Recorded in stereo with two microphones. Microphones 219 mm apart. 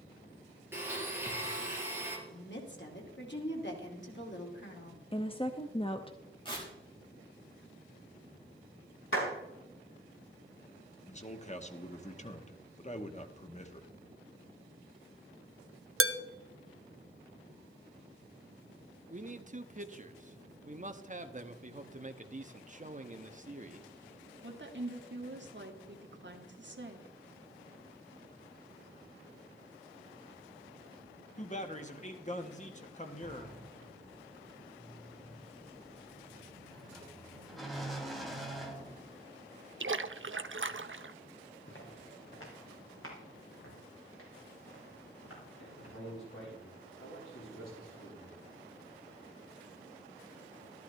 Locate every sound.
0.7 s a blender: 10° right (ahead or behind), 3 m
2.3 s a woman speaking: 55° left (ahead or behind), 2.5 m
5.1 s a woman speaking: 25° left (ahead or behind), 0.7 m
6.5 s tearing paper: 25° left (ahead or behind), 4 m
9.1 s a clap: 65° left (ahead or behind), 6 m
11.1 s a man speaking: 30° left (ahead or behind), 1.0 m
16.0 s dishes clattering: 75° right (ahead or behind), 0.6 m
19.1 s a man speaking: 35° right (ahead or behind), 0.9 m
24.4 s a woman speaking: 55° right (ahead or behind), 1.5 m
31.4 s a man speaking: 35° left (ahead or behind), 1.2 m
33.2 s a sliding door: centre (ahead or behind), 1.9 m
39.8 s a splash: 65° right (ahead or behind), 0.5 m
41.7 s footsteps: 65° left (ahead or behind), 3.5 m; by 46.5 s 85° left, 8.5 m
45.6 s a man speaking: 80° left, 5 m